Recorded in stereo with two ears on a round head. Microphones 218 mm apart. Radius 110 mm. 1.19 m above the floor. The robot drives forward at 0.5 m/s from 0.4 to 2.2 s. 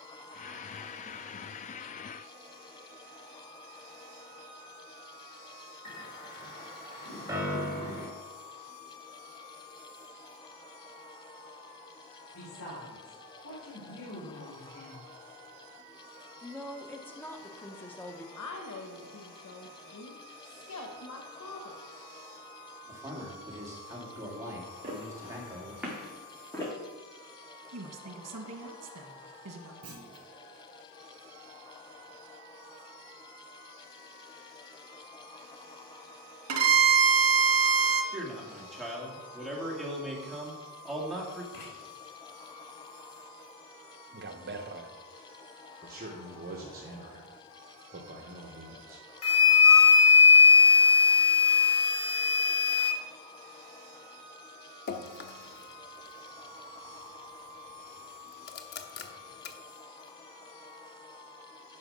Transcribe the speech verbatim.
Besides, what do you know of him? No, it's not the Princess Obi. I know the Princess Obi. Scalp my father. A farmer with his outdoor life grows tobacco. You must think of something else then, Isabel. Fear not, my child. Whatever ill may come, I'll not forget. Gambetta. It certainly was his hammer, but by no means.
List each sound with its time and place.
5.8 s a bird: 85° left, 2 m
7.3 s a piano: 15° right (ahead or behind), 1.4 m
12.3 s a woman speaking: 65° left (ahead or behind), 4.5 m
16.4 s a woman speaking: 10° left (ahead or behind), 1.0 m
18.4 s a woman speaking: 65° left (ahead or behind), 1.1 m
22.9 s a man speaking: 15° right (ahead or behind), 2 m
24.8 s footsteps: 25° right (ahead or behind), 3.5 m; by 26.7 s 15° left (ahead or behind), 3.5 m
27.7 s a woman speaking: 75° right (ahead or behind), 1.3 m
29.8 s a clunk: 60° right (ahead or behind), 3 m
36.5 s a violin: 70° right (ahead or behind), 1.0 m
38.1 s a man speaking: centre (ahead or behind), 2 m
41.5 s writing: 70° left (ahead or behind), 3.5 m
44.1 s a man speaking: 45° right (ahead or behind), 0.8 m
45.8 s a man speaking: 35° right (ahead or behind), 1.2 m
49.2 s a flute: 65° left (ahead or behind), 1.1 m
54.9 s dripping: 45° left (ahead or behind), 0.8 m